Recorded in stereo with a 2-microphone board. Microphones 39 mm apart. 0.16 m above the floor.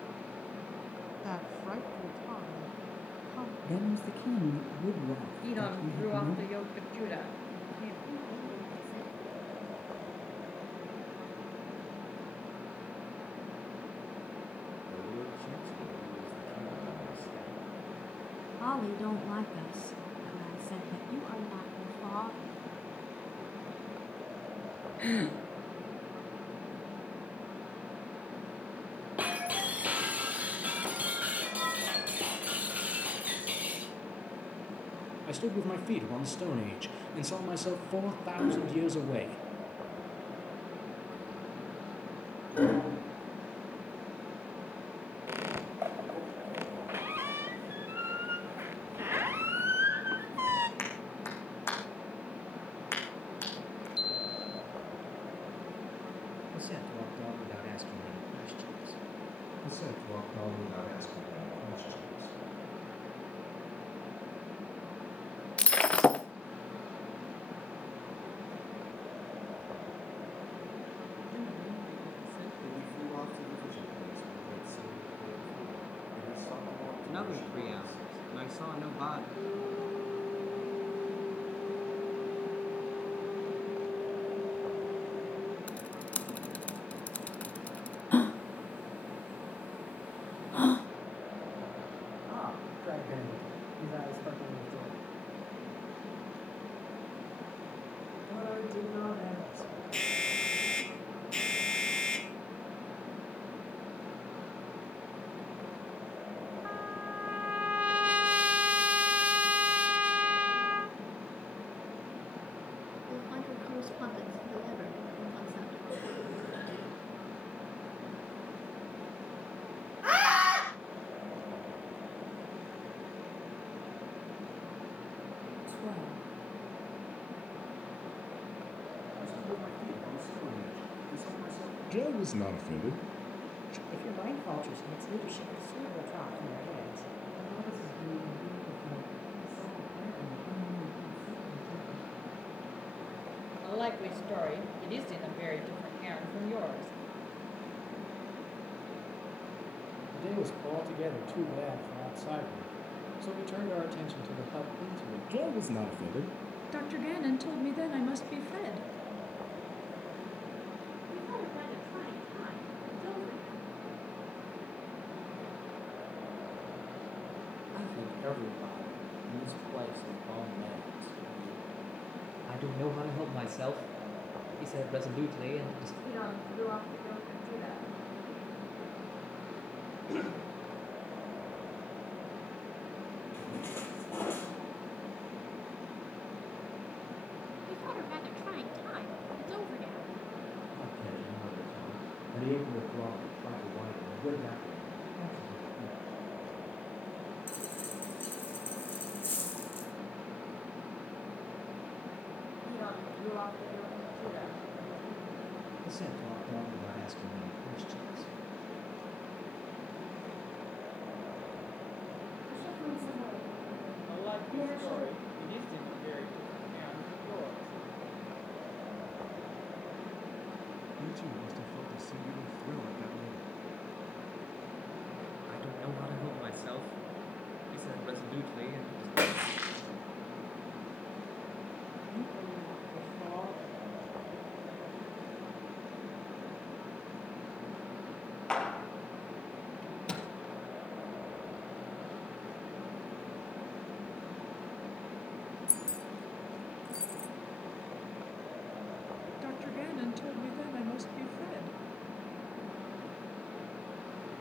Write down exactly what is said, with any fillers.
That frightful time. How then was the king wood wroth. Edom drew off the yoke of Judah. Holly don't like us, and I said that you are not your father. I stood with my feet upon the Stone Age, and saw myself four thousand years away. Seth walked on without asking any questions. Seth walked on without asking any questions. Another three ounces, and I saw no body. His eyes sparkling with joy. But I did not ask. You'll find your correspondence delivered upon sound. Joe was not offended. If your mind falters in its leadership, soon it will drop from your hands. The novices believe in beautiful, a likely story. It is in a very different hand from yours. The day was altogether too bad for outsiders, so we turned our attention to the help into it. Joe was not offended. Doctor Gannon told me then I must be fed. Everybody in this place is on meds. I don't know how to help myself, he said resolutely, and just Edom drew off the yoke of Judah. We thought it rather trying time. It's over now. Okay, another time. And the April brought the tribal white and good after. Drew off the yoke of Judah. The Seth walked on without asking any questions. I like your story. It is in a very different hand from yours. You two must have felt a singular thrill at that moment. I don't know how to help myself, he said resolutely, and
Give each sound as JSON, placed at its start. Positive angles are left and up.
{"t": 1.2, "sound": "a woman speaking", "side_deg": -20, "distance_m": 1.1}
{"t": 3.6, "sound": "a woman speaking", "side_deg": 65, "distance_m": 2.5}
{"t": 5.4, "sound": "a woman speaking", "side_deg": 30, "distance_m": 2.5}
{"t": 8.1, "sound": "a woman speaking", "side_deg": 70, "distance_m": 5.0}
{"t": 14.8, "sound": "a man speaking", "side_deg": 45, "distance_m": 3.5}
{"t": 18.6, "sound": "a woman speaking", "side_deg": 35, "distance_m": 1.3}
{"t": 21.1, "sound": "a woman speaking", "side_deg": 30, "distance_m": 1.4}
{"t": 25.0, "sound": "a gasp", "side_deg": 40, "distance_m": 1.7}
{"t": 29.2, "sound": "breaking glass", "side_deg": -40, "distance_m": 2.5}
{"t": 35.3, "sound": "a man speaking", "side_deg": -5, "distance_m": 2.5}
{"t": 38.4, "sound": "hammering", "side_deg": 45, "distance_m": 7.0}
{"t": 45.3, "sound": "a squeak", "side_deg": -85, "distance_m": 0.9}
{"t": 50.8, "sound": "a clap", "side_deg": 80, "distance_m": 8.5}
{"t": 54.0, "sound": "a chime", "side_deg": -15, "distance_m": 1.3}
{"t": 56.5, "sound": "a man speaking", "side_deg": -40, "distance_m": 2.5}
{"t": 59.6, "sound": "a man speaking", "side_deg": 70, "distance_m": 7.0}
{"t": 65.6, "sound": "breaking glass", "side_deg": 30, "distance_m": 1.2}
{"t": 71.3, "sound": "a woman speaking", "side_deg": -55, "distance_m": 2.5}
{"t": 72.6, "sound": "a man speaking", "side_deg": 70, "distance_m": 6.5}
{"t": 77.1, "sound": "a man speaking", "side_deg": -15, "distance_m": 1.4}
{"t": 79.3, "sound": "a flute", "side_deg": 40, "distance_m": 0.8}
{"t": 85.7, "sound": "typing on a keyboard", "side_deg": 40, "distance_m": 0.6}
{"t": 88.1, "sound": "a gasp", "side_deg": 55, "distance_m": 1.3}
{"t": 92.3, "sound": "a man speaking", "side_deg": -75, "distance_m": 9.5}
{"t": 98.2, "sound": "a woman speaking", "side_deg": 70, "distance_m": 5.0}
{"t": 99.9, "sound": "an alarm", "side_deg": 20, "distance_m": 1.6}
{"t": 106.7, "sound": "a trumpet", "side_deg": -40, "distance_m": 0.7}
{"t": 113.1, "sound": "a woman speaking", "side_deg": -30, "distance_m": 2.5}
{"t": 115.9, "sound": "a cough", "side_deg": 65, "distance_m": 6.0}
{"t": 120.0, "sound": "a scream", "side_deg": -40, "distance_m": 6.5}
{"t": 125.7, "sound": "a woman speaking", "side_deg": -55, "distance_m": 2.5}
{"t": 129.2, "sound": "a man speaking", "side_deg": -65, "distance_m": 8.5}
{"t": 131.9, "sound": "a man speaking", "side_deg": 15, "distance_m": 2.0}
{"t": 133.9, "sound": "a man speaking", "side_deg": 60, "distance_m": 3.5}
{"t": 137.3, "sound": "a woman speaking", "side_deg": 75, "distance_m": 7.5}
{"t": 143.6, "sound": "a woman speaking", "side_deg": 10, "distance_m": 4.0}
{"t": 150.1, "sound": "a man speaking", "side_deg": -5, "distance_m": 4.0}
{"t": 155.3, "sound": "a man speaking", "side_deg": -55, "distance_m": 2.5}
{"t": 156.7, "sound": "a woman speaking", "side_deg": 0, "distance_m": 2.0}
{"t": 161.1, "sound": "a woman speaking", "side_deg": -80, "distance_m": 8.5}
{"t": 167.7, "sound": "a man speaking", "side_deg": -65, "distance_m": 5.0}
{"t": 172.5, "sound": "a man speaking", "side_deg": -25, "distance_m": 2.5}
{"t": 176.0, "sound": "a woman speaking", "side_deg": 75, "distance_m": 10.0}
{"t": 180.1, "sound": "a cough", "side_deg": 0, "distance_m": 4.0}
{"t": 183.3, "sound": "a splash", "side_deg": 70, "distance_m": 5.0}
{"t": 187.7, "sound": "a woman speaking", "side_deg": -30, "distance_m": 1.4}
{"t": 190.7, "sound": "a man speaking", "side_deg": 75, "distance_m": 4.5}
{"t": 197.5, "sound": "a dropped coin", "side_deg": 60, "distance_m": 3.0}
{"t": 202.7, "sound": "a woman speaking", "side_deg": 75, "distance_m": 5.5}
{"t": 205.8, "sound": "a man speaking", "side_deg": -20, "distance_m": 4.5}
{"t": 212.5, "sound": "a woman speaking", "side_deg": -65, "distance_m": 5.0}
{"t": 214.1, "sound": "a woman speaking", "side_deg": 60, "distance_m": 4.0}
{"t": 221.0, "sound": "a man speaking", "side_deg": -5, "distance_m": 1.4}
{"t": 225.5, "sound": "a man speaking", "side_deg": -45, "distance_m": 2.5}
{"t": 229.2, "sound": "a splash", "side_deg": -80, "distance_m": 5.5}
{"t": 232.1, "sound": "a woman speaking", "side_deg": 20, "distance_m": 3.0}
{"t": 238.5, "sound": "a clap", "side_deg": 20, "distance_m": 2.5}
{"t": 239.8, "sound": "a microwave", "side_deg": 25, "distance_m": 4.0}
{"t": 245.7, "sound": "keys jangling", "side_deg": 20, "distance_m": 0.7}
{"t": 249.4, "sound": "a woman speaking", "side_deg": 0, "distance_m": 2.5}